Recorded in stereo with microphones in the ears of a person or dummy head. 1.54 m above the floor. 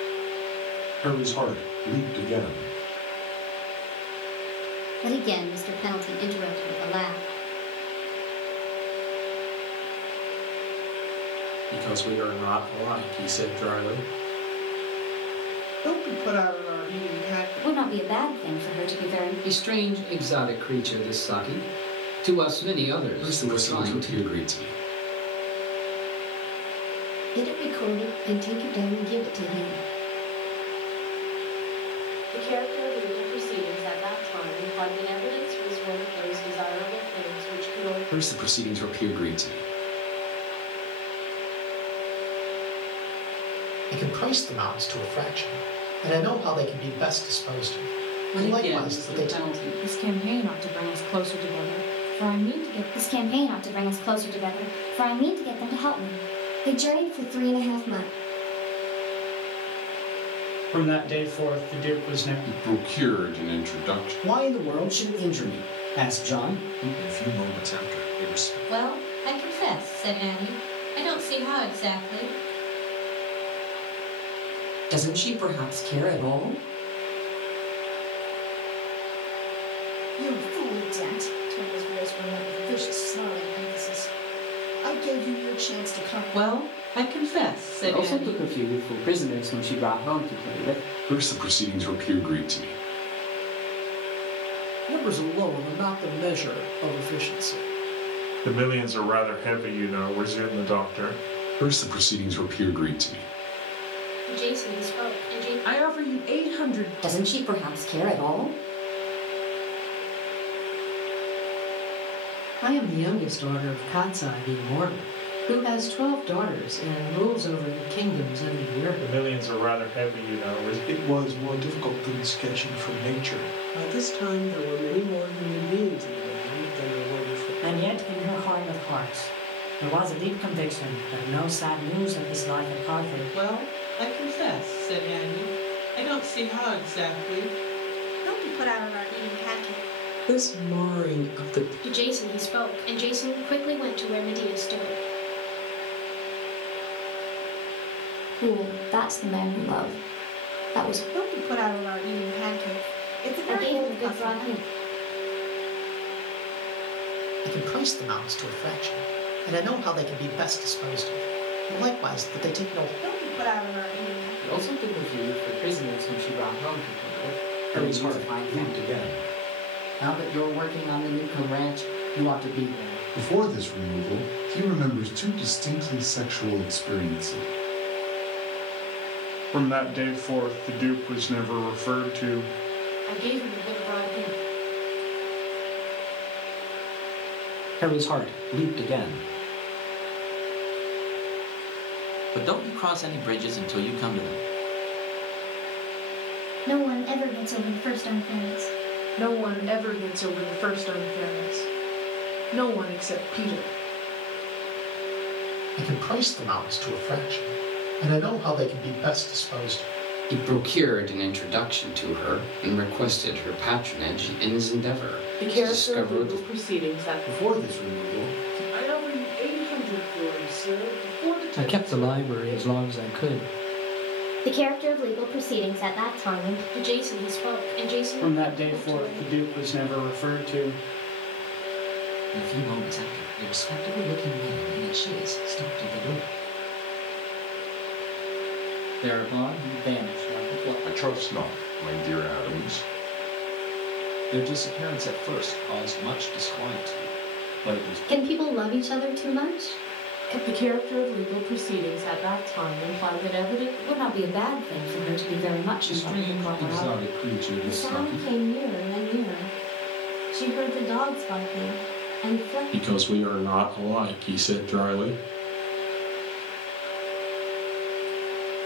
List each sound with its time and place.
1.0 s a man speaking: 40° left (ahead or behind), 0.9 m
5.0 s a woman speaking: 45° left (ahead or behind), 0.6 m
11.7 s a man speaking: 65° right (ahead or behind), 0.8 m
15.8 s a woman speaking: 50° left (ahead or behind), 1.1 m
17.6 s a woman speaking: 40° left (ahead or behind), 0.6 m
19.4 s a man speaking: 50° right (ahead or behind), 1.1 m
23.2 s a man speaking: 75° right (ahead or behind), 1.3 m
27.4 s a woman speaking: 45° left (ahead or behind), 1.2 m
32.3 s a woman speaking: 30° right (ahead or behind), 1.2 m
38.1 s a man speaking: 70° left (ahead or behind), 0.8 m
43.9 s a man speaking: 35° right (ahead or behind), 1.3 m
48.3 s a woman speaking: 20° right (ahead or behind), 1.1 m
49.8 s a woman speaking: 20° right (ahead or behind), 0.5 m
53.0 s a woman speaking: 30° left (ahead or behind), 0.6 m
56.6 s a woman speaking: 65° right (ahead or behind), 1.4 m
60.7 s a man speaking: 50° left (ahead or behind), 1.2 m
62.5 s a man speaking: 55° left (ahead or behind), 0.8 m
64.2 s a man speaking: 40° left (ahead or behind), 0.9 m
67.0 s a man speaking: 65° left (ahead or behind), 0.7 m
68.7 s a woman speaking: 30° right (ahead or behind), 1.5 m
74.9 s a woman speaking: 65° right (ahead or behind), 1.3 m
80.2 s a woman speaking: 25° right (ahead or behind), 1.5 m
86.3 s a woman speaking: 25° right (ahead or behind), 0.9 m
87.8 s a man speaking: 15° left (ahead or behind), 0.6 m
91.1 s a man speaking: centre (ahead or behind), 0.6 m
94.9 s a man speaking: 55° right (ahead or behind), 0.6 m
98.5 s a man speaking: 50° right (ahead or behind), 0.5 m
101.6 s a man speaking: 65° left (ahead or behind), 0.7 m
104.3 s a woman speaking: 35° right (ahead or behind), 1.4 m
105.7 s a woman speaking: 80° left, 0.9 m
107.0 s a woman speaking: 25° right (ahead or behind), 0.7 m
112.6 s a woman speaking: 35° left (ahead or behind), 0.7 m
119.0 s a man speaking: 35° right (ahead or behind), 0.6 m
120.9 s a man speaking: 5° right (ahead or behind), 0.9 m
123.7 s a woman speaking: 80° left, 0.8 m
127.6 s a man speaking: 70° right (ahead or behind), 0.9 m
133.3 s a woman speaking: 45° left (ahead or behind), 1.2 m
138.2 s a woman speaking: 55° left (ahead or behind), 0.7 m
140.3 s a woman speaking: 60° left (ahead or behind), 0.7 m
141.8 s a woman speaking: 40° left (ahead or behind), 0.9 m
148.4 s a woman speaking: 45° left (ahead or behind), 0.7 m
151.1 s a woman speaking: 15° right (ahead or behind), 0.5 m
153.5 s a woman speaking: 5° right (ahead or behind), 0.6 m
157.4 s a man speaking: 65° right (ahead or behind), 0.8 m
163.0 s a woman speaking: 20° right (ahead or behind), 1.3 m
164.4 s a man speaking: 15° left (ahead or behind), 0.9 m
167.7 s a man speaking: 20° right (ahead or behind), 1.1 m
170.0 s a man speaking: 50° left (ahead or behind), 0.9 m
173.2 s a man speaking: 40° right (ahead or behind), 1.3 m
179.5 s a man speaking: 10° right (ahead or behind), 0.5 m
183.1 s a woman speaking: 20° right (ahead or behind), 1.3 m
187.8 s a man speaking: 10° left (ahead or behind), 0.7 m
192.3 s a man speaking: 75° left (ahead or behind), 0.5 m
196.7 s a woman speaking: 30° right (ahead or behind), 1.6 m
199.2 s a woman speaking: 10° right (ahead or behind), 0.6 m
205.8 s a man speaking: 30° right (ahead or behind), 1.4 m
210.3 s a man speaking: 35° right (ahead or behind), 1.0 m
215.4 s a woman speaking: 5° right (ahead or behind), 1.0 m
217.3 s a man speaking: 40° right (ahead or behind), 0.8 m
218.7 s a woman speaking: 25° right (ahead or behind), 1.1 m
221.6 s a man speaking: 10° left (ahead or behind), 0.6 m
224.4 s a woman speaking: 10° left (ahead or behind), 0.7 m
226.7 s a woman speaking: 35° right (ahead or behind), 1.4 m
228.2 s a man speaking: 50° left (ahead or behind), 0.6 m
232.3 s a man speaking: 30° right (ahead or behind), 1.5 m
239.0 s a man speaking: 55° right (ahead or behind), 0.6 m
240.8 s a man speaking: 15° left (ahead or behind), 0.6 m
244.3 s a man speaking: 25° right (ahead or behind), 1.5 m
248.1 s a woman speaking: 5° right (ahead or behind), 1.0 m
250.5 s a woman speaking: 65° right (ahead or behind), 1.4 m
253.8 s a woman speaking: 25° left (ahead or behind), 1.0 m
255.8 s a man speaking: 30° right (ahead or behind), 1.6 m
257.6 s a woman speaking: 20° left (ahead or behind), 1.1 m
262.7 s a man speaking: 35° right (ahead or behind), 0.7 m